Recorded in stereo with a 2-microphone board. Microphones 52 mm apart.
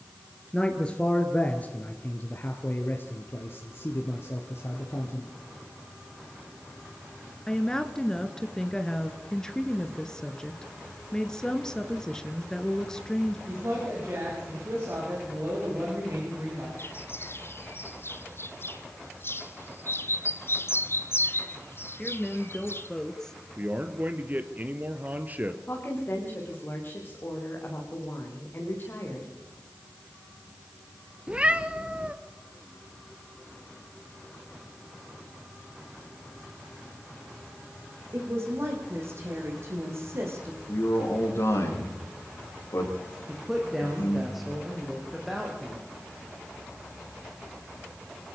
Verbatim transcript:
Night was far advanced when I came to the halfway resting place and seated myself beside the fountain. I am apt enough to think I have, in treating of this subject, made some suppositions that will look strange. He plugged a jack into a socket below the one remaining green light. Here men built boats. We aren't going to get any more Han ships. Hawkins then took his lordship's order about the wine and retired. It was like Miss Terry to insist. We are all dying, but... He put down the vessel and looked about him.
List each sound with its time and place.
0.5 s a man speaking: 15° left (ahead or behind), 2.5 m; by 5.3 s 60° left (ahead or behind), 3.5 m
7.5 s a woman speaking: 10° left (ahead or behind), 1.7 m
13.5 s a woman speaking: 40° right (ahead or behind), 9.5 m
16.8 s a bird: 50° left (ahead or behind), 1.3 m
22.0 s a woman speaking: 10° left (ahead or behind), 2.5 m
23.6 s a man speaking: 30° right (ahead or behind), 1.9 m
25.7 s a woman speaking: 40° left (ahead or behind), 8.5 m
31.3 s a cat meowing: 20° right (ahead or behind), 1.0 m
38.1 s a woman speaking: 55° right (ahead or behind), 7 m
40.7 s a man speaking: 60° left (ahead or behind), 9.5 m
43.3 s a woman speaking: centre (ahead or behind), 4.5 m